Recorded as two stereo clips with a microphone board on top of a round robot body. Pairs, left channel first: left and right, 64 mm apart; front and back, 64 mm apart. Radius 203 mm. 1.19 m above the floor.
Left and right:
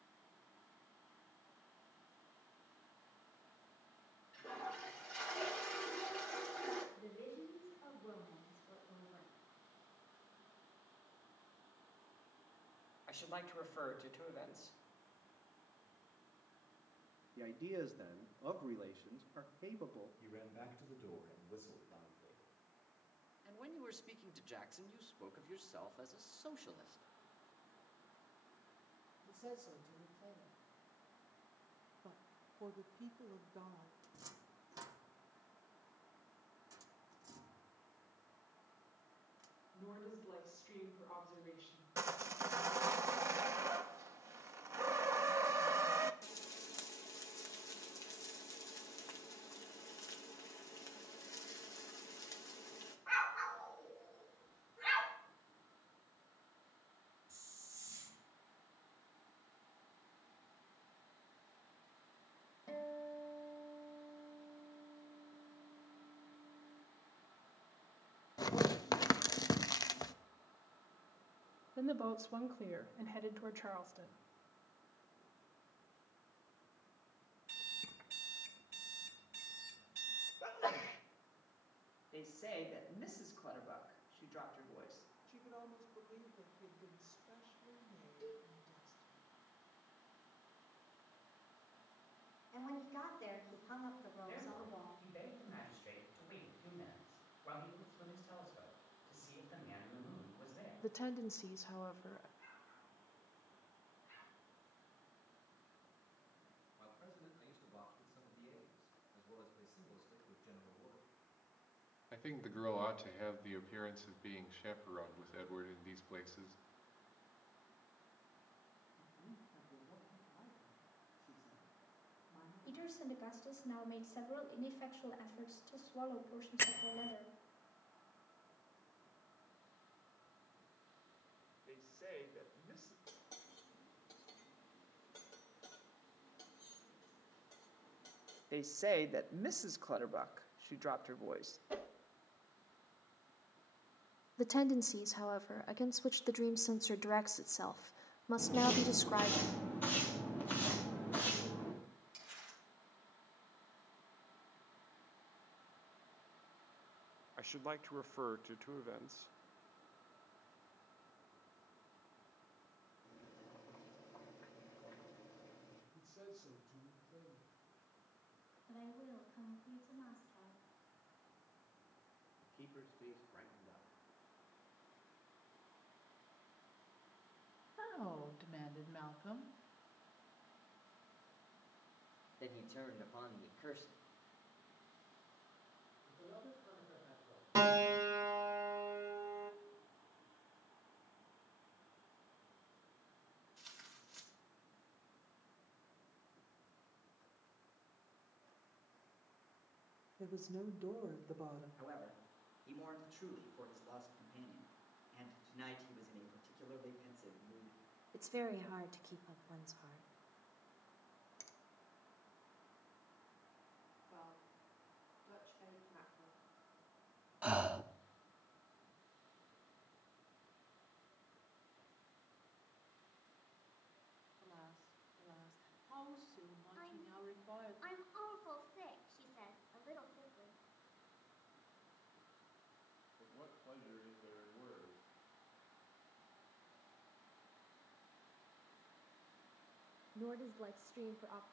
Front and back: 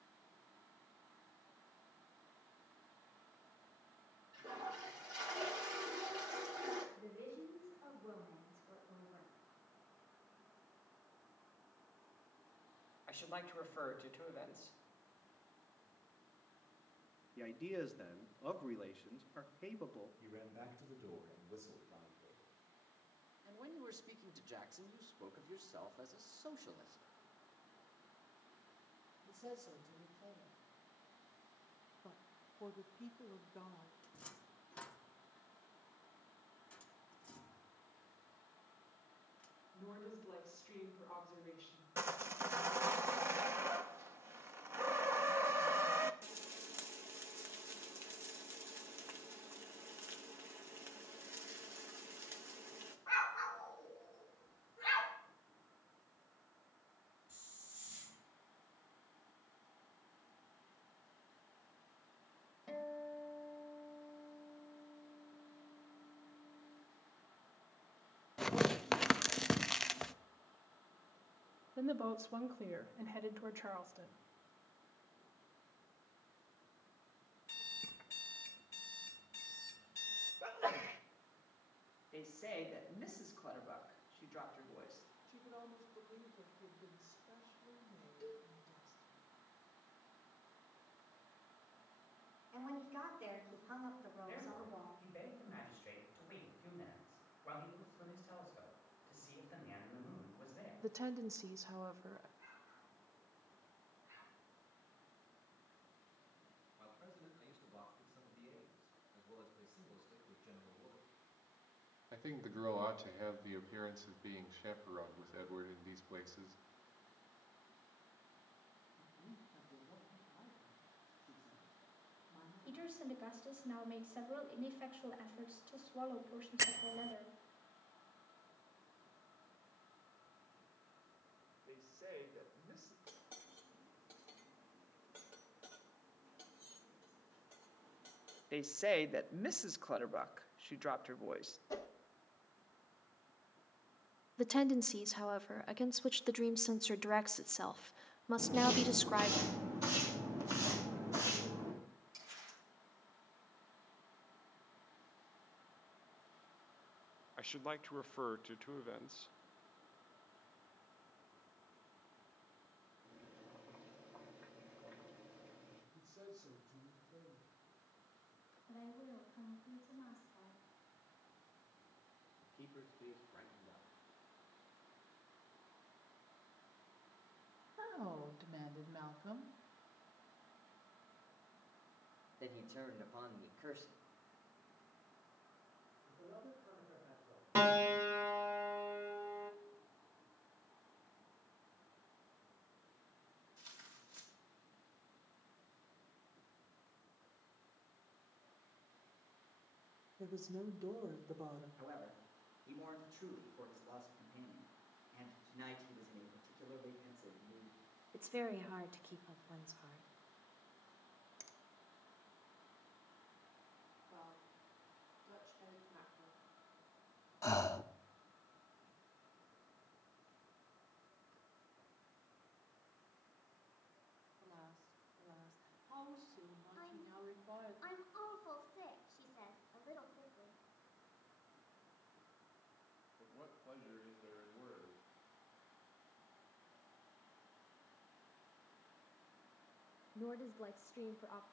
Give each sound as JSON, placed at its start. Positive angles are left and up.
{"t": 4.3, "sound": "a toilet flushing", "azimuth_deg": 155, "distance_m": 1.1}
{"t": 7.0, "sound": "a woman speaking", "azimuth_deg": 135, "distance_m": 4.5}
{"t": 13.1, "sound": "a man speaking", "azimuth_deg": 55, "distance_m": 2.0}
{"t": 17.4, "sound": "a man speaking", "azimuth_deg": -90, "distance_m": 1.0}
{"t": 20.2, "sound": "a man speaking", "azimuth_deg": 140, "distance_m": 3.5}
{"t": 23.4, "sound": "a man speaking", "azimuth_deg": -170, "distance_m": 1.2}
{"t": 29.2, "sound": "a man speaking", "azimuth_deg": -160, "distance_m": 7.0}
{"t": 32.0, "sound": "a woman speaking", "azimuth_deg": -65, "distance_m": 0.5}
{"t": 34.0, "sound": "a cupboard door", "azimuth_deg": -70, "distance_m": 0.8}
{"t": 39.7, "sound": "a woman speaking", "azimuth_deg": 75, "distance_m": 9.0}
{"t": 42.0, "sound": "sawing", "azimuth_deg": -130, "distance_m": 0.7}
{"t": 46.2, "sound": "frying", "azimuth_deg": 125, "distance_m": 0.7}
{"t": 53.1, "sound": "an explosion", "azimuth_deg": 20, "distance_m": 1.0}
{"t": 57.3, "sound": "a hiss", "azimuth_deg": -130, "distance_m": 5.5}
{"t": 62.7, "sound": "a guitar", "azimuth_deg": 85, "distance_m": 2.5}
{"t": 68.4, "sound": "tearing paper", "azimuth_deg": 85, "distance_m": 0.5}
{"t": 71.8, "sound": "a woman speaking", "azimuth_deg": -135, "distance_m": 0.9}
{"t": 77.5, "sound": "an alarm clock", "azimuth_deg": -45, "distance_m": 0.5}
{"t": 80.4, "sound": "a sneeze", "azimuth_deg": 125, "distance_m": 1.0}
{"t": 82.1, "sound": "a woman speaking", "azimuth_deg": 80, "distance_m": 5.0}
{"t": 85.3, "sound": "a woman speaking", "azimuth_deg": 170, "distance_m": 4.0}
{"t": 88.2, "sound": "a cowbell", "azimuth_deg": 80, "distance_m": 4.0}
{"t": 92.5, "sound": "a woman speaking", "azimuth_deg": 120, "distance_m": 5.5}
{"t": 94.2, "sound": "a man speaking", "azimuth_deg": 60, "distance_m": 8.5}
{"t": 100.8, "sound": "a woman speaking", "azimuth_deg": 135, "distance_m": 0.6}
{"t": 102.4, "sound": "an explosion", "azimuth_deg": 135, "distance_m": 5.5}
{"t": 106.8, "sound": "a man speaking", "azimuth_deg": 110, "distance_m": 4.0}
{"t": 112.1, "sound": "a man speaking", "azimuth_deg": 165, "distance_m": 1.2}
{"t": 119.0, "sound": "a man speaking", "azimuth_deg": 65, "distance_m": 3.0}
{"t": 122.7, "sound": "a woman speaking", "azimuth_deg": 115, "distance_m": 2.5}
{"t": 126.6, "sound": "a bell", "azimuth_deg": 145, "distance_m": 0.6}
{"t": 131.7, "sound": "a woman speaking", "azimuth_deg": 170, "distance_m": 2.0}
{"t": 133.1, "sound": "cutlery clinking", "azimuth_deg": 120, "distance_m": 1.0}
{"t": 138.5, "sound": "a woman speaking", "azimuth_deg": -100, "distance_m": 0.7}
{"t": 141.7, "sound": "a whoosh", "azimuth_deg": -30, "distance_m": 0.9}
{"t": 144.4, "sound": "a woman speaking", "azimuth_deg": 80, "distance_m": 0.6}
{"t": 148.4, "sound": "footsteps", "azimuth_deg": 140, "distance_m": 2.0}
{"t": 152.1, "sound": "crumpling", "azimuth_deg": -165, "distance_m": 9.0}
{"t": 157.4, "sound": "a man speaking", "azimuth_deg": -70, "distance_m": 0.5}
{"t": 163.0, "sound": "boiling", "azimuth_deg": 115, "distance_m": 1.7}
{"t": 165.9, "sound": "a man speaking", "azimuth_deg": -175, "distance_m": 8.0}
{"t": 168.7, "sound": "a woman speaking", "azimuth_deg": 35, "distance_m": 2.5}
{"t": 172.4, "sound": "a man speaking", "azimuth_deg": 40, "distance_m": 1.8}
{"t": 177.8, "sound": "a woman speaking", "azimuth_deg": 160, "distance_m": 0.8}
{"t": 182.4, "sound": "a man speaking", "azimuth_deg": 135, "distance_m": 1.4}
{"t": 186.1, "sound": "a man speaking", "azimuth_deg": 170, "distance_m": 6.5}
{"t": 187.6, "sound": "a piano", "azimuth_deg": -125, "distance_m": 1.0}
{"t": 193.6, "sound": "tearing paper", "azimuth_deg": 180, "distance_m": 2.5}
{"t": 200.2, "sound": "a woman speaking", "azimuth_deg": -145, "distance_m": 1.6}
{"t": 201.8, "sound": "a man speaking", "azimuth_deg": 180, "distance_m": 5.5}
{"t": 208.1, "sound": "a woman speaking", "azimuth_deg": -125, "distance_m": 1.2}
{"t": 211.4, "sound": "a finger snap", "azimuth_deg": 135, "distance_m": 1.0}
{"t": 214.1, "sound": "a woman speaking", "azimuth_deg": 145, "distance_m": 6.0}
{"t": 217.4, "sound": "breathing", "azimuth_deg": -25, "distance_m": 0.9}
{"t": 224.4, "sound": "a woman speaking", "azimuth_deg": -165, "distance_m": 1.8}
{"t": 226.8, "sound": "a woman speaking", "azimuth_deg": 20, "distance_m": 1.8}
{"t": 233.2, "sound": "a man speaking", "azimuth_deg": 80, "distance_m": 2.5}
{"t": 240.2, "sound": "a woman speaking", "azimuth_deg": -45, "distance_m": 0.5}